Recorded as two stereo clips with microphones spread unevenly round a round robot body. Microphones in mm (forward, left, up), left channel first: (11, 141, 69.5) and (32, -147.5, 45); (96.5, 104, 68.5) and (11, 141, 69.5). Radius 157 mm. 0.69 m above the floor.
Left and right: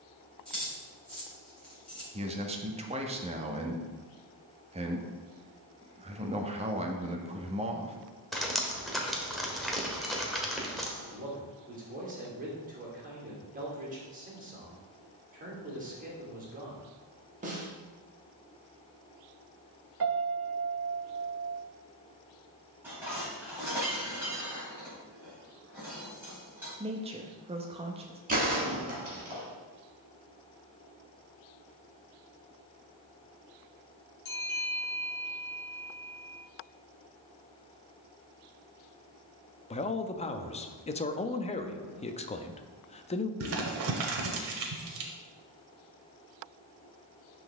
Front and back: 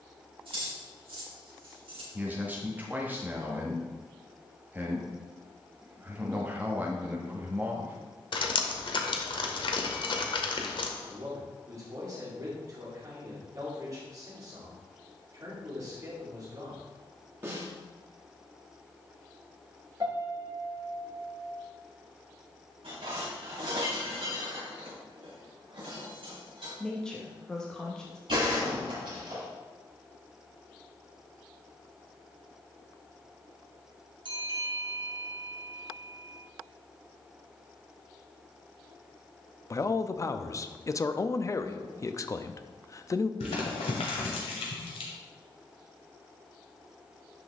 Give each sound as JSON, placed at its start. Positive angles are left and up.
{"t": 0.5, "sound": "keys jangling", "azimuth_deg": 180, "distance_m": 3.5}
{"t": 2.1, "sound": "a man speaking", "azimuth_deg": -140, "distance_m": 1.0}
{"t": 8.3, "sound": "dripping", "azimuth_deg": 5, "distance_m": 1.1}
{"t": 11.0, "sound": "a man speaking", "azimuth_deg": -145, "distance_m": 2.5}
{"t": 17.4, "sound": "a snare drum", "azimuth_deg": -140, "distance_m": 1.6}
{"t": 20.0, "sound": "a piano", "azimuth_deg": -130, "distance_m": 0.7}
{"t": 22.8, "sound": "dishes clattering", "azimuth_deg": -170, "distance_m": 3.5}
{"t": 26.8, "sound": "a woman speaking", "azimuth_deg": -95, "distance_m": 0.8}
{"t": 28.3, "sound": "a gunshot", "azimuth_deg": -150, "distance_m": 2.5}
{"t": 34.2, "sound": "a bell", "azimuth_deg": 145, "distance_m": 3.0}
{"t": 39.7, "sound": "a man speaking", "azimuth_deg": 25, "distance_m": 0.7}
{"t": 43.4, "sound": "crumpling", "azimuth_deg": -45, "distance_m": 1.1}